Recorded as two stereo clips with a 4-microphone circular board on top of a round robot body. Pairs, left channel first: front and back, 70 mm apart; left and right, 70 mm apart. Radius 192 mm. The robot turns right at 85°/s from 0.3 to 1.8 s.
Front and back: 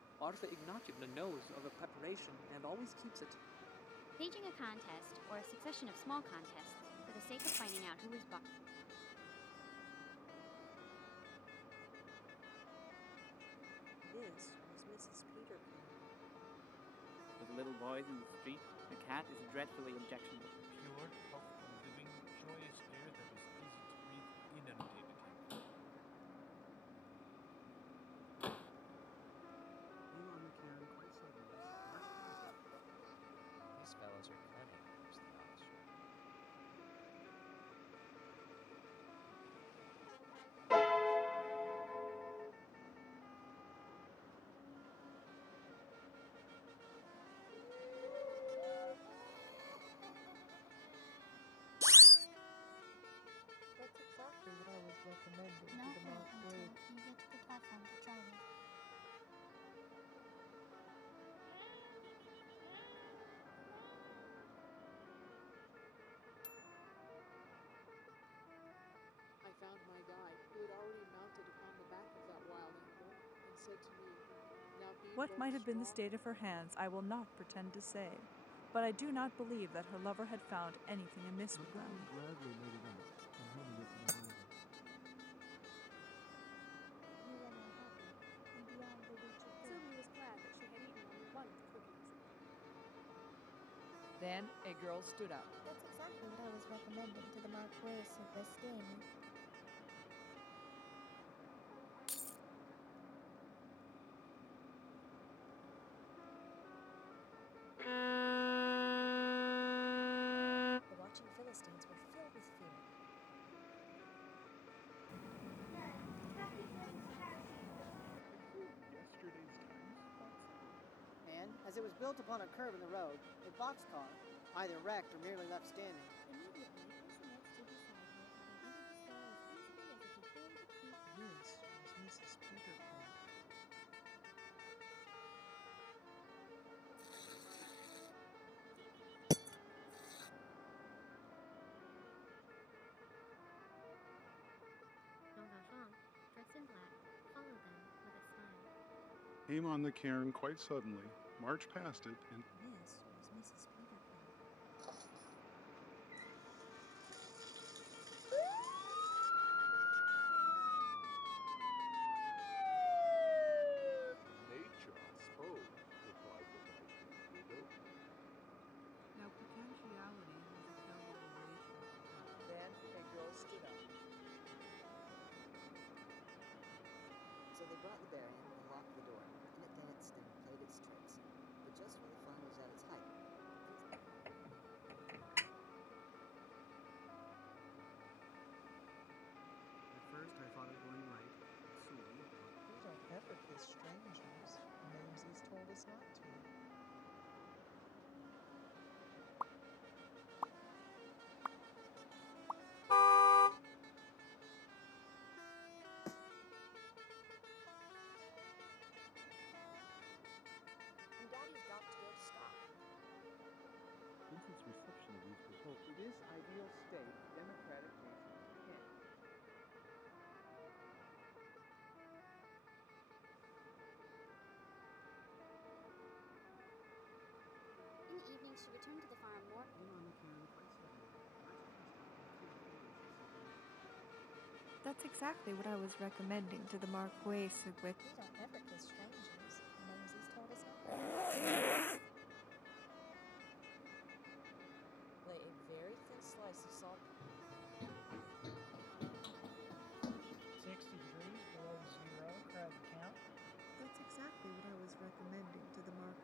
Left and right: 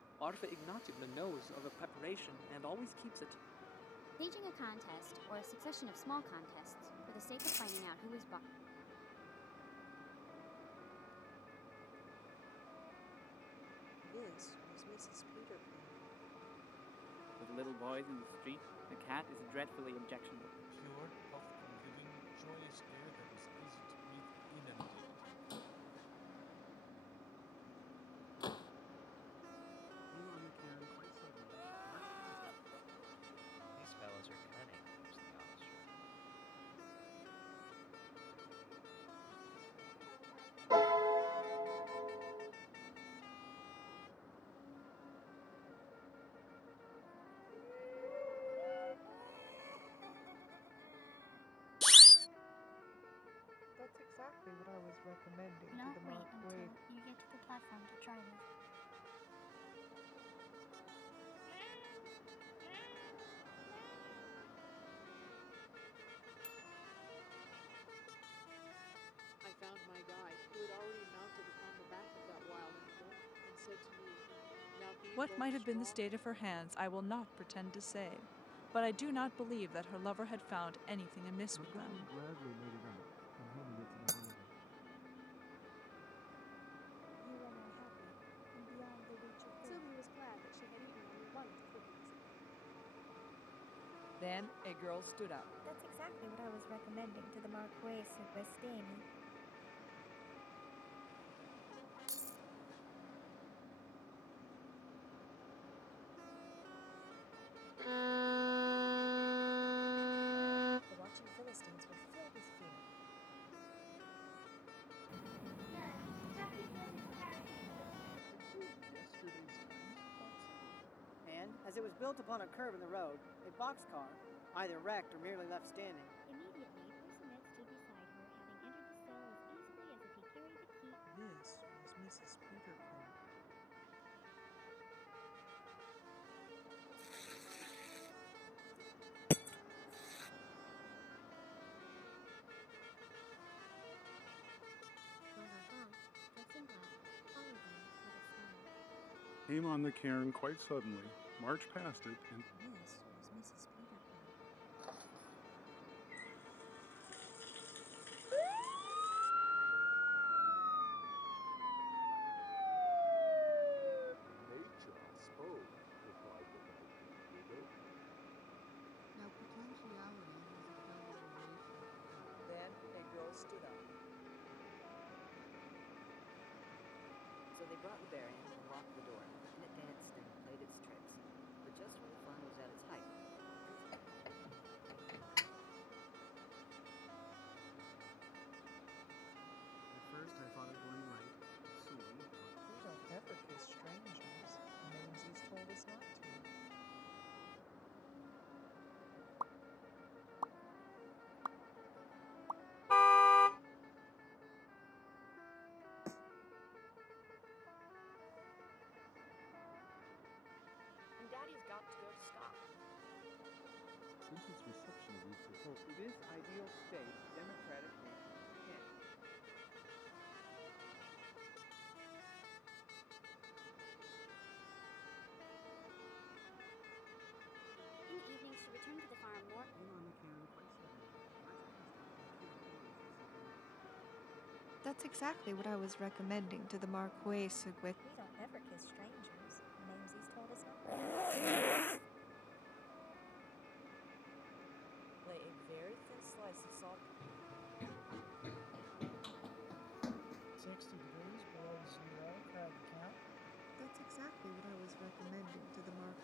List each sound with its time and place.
0.2 s a man speaking: 15° left; by 3.4 s 145° left
4.2 s a woman speaking: 75° left
7.4 s a rattle: 50° left
14.0 s a woman speaking: 130° left
17.4 s a man speaking: 135° right
20.6 s a man speaking: 70° left
24.8 s a door slam: 70° left
30.1 s a man speaking: 40° left
31.5 s crying: 30° right
33.8 s a man speaking: 20° left
40.7 s a piano: 95° right
47.5 s a shout: 20° left
49.0 s laughter: 140° right
51.8 s a siren: 175° left
53.8 s a woman speaking: 165° left
55.7 s a woman speaking: 155° left
61.4 s a cat meowing: 160° left
66.4 s a bicycle bell: 10° left
69.4 s a woman speaking: 10° left
75.2 s a woman speaking: 170° left
81.5 s a man speaking: 35° right
84.1 s breaking glass: 130° right
87.2 s a woman speaking: 140° left
89.6 s a woman speaking: 130° left
94.2 s a woman speaking: 130° left
95.7 s a woman speaking: 155° right
102.1 s keys jangling: 90° right
107.8 s a violin: 60° right
110.9 s a woman speaking: 40° right
115.1 s a child speaking: 35° right
118.3 s a man speaking: 115° left
121.3 s a man speaking: 35° left
126.3 s a woman speaking: 15° right
131.1 s a woman speaking: 35° left
137.0 s tearing paper: 5° left
139.3 s breaking glass: 150° left
145.4 s a woman speaking: 65° right
149.5 s a man speaking: 115° left
152.5 s a woman speaking: 45° right
154.8 s a drawer: 160° right
156.1 s a running tap: 150° left
158.3 s a siren: 5° right; by 164.1 s 100° right
164.2 s a man speaking: 75° right
169.2 s a woman speaking: 115° right
172.5 s a woman speaking: 135° left
177.5 s a man speaking: 160° left
183.9 s a squeak: 125° left
189.9 s a man speaking: 55° left
192.7 s a woman speaking: 40° left
199.4 s a pop: 110° right
202.9 s a car horn: 15° left
206.1 s a thud: 40° right
211.2 s a woman speaking: 20° left
214.3 s a man speaking: 115° left
215.9 s a man speaking: 30° left
228.1 s a woman speaking: 150° left
229.8 s a man speaking: 40° right
234.8 s a woman speaking: 155° left
238.0 s a woman speaking: 30° left
240.8 s a zipper: 45° left
245.2 s a woman speaking: 30° right
247.2 s running footsteps: 170° left; by 250.5 s 5° left
250.6 s a man speaking: 105° left
253.8 s a woman speaking: 135° right